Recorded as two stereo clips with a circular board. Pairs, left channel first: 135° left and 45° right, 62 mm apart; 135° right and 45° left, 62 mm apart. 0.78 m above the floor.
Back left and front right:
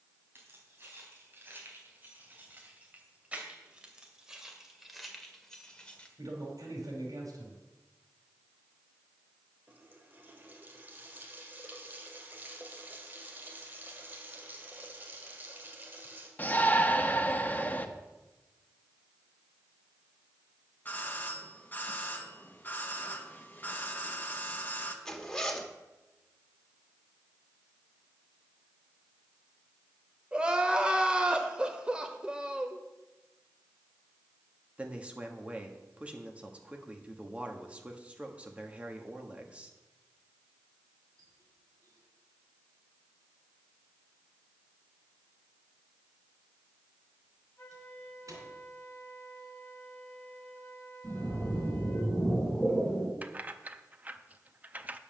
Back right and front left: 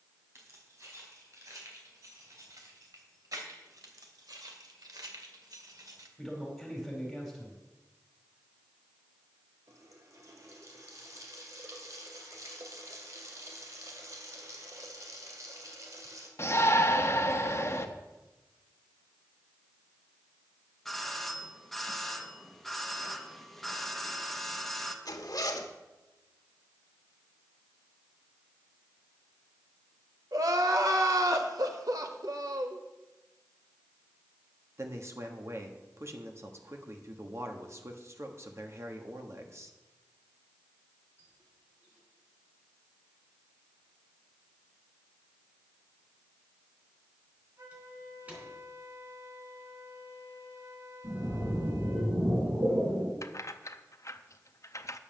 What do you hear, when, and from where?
0.3 s keys jangling: 5° left, 3.5 m; by 6.1 s 65° left, 1.5 m
6.2 s a man speaking: 45° right, 4 m
9.7 s a running tap: 15° left, 1.9 m
16.4 s a shout: 170° right, 1.1 m
20.9 s a doorbell: 140° left, 1.0 m
25.1 s a zipper: 145° right, 1.3 m
30.3 s crying: 30° left, 1.2 m
34.8 s a man speaking: 20° left, 1.4 m
41.2 s a squeak: 20° right, 3 m
47.6 s a flute: 80° left, 1.5 m
51.0 s a splash: 45° left, 5 m
53.2 s keys jangling: 105° right, 0.5 m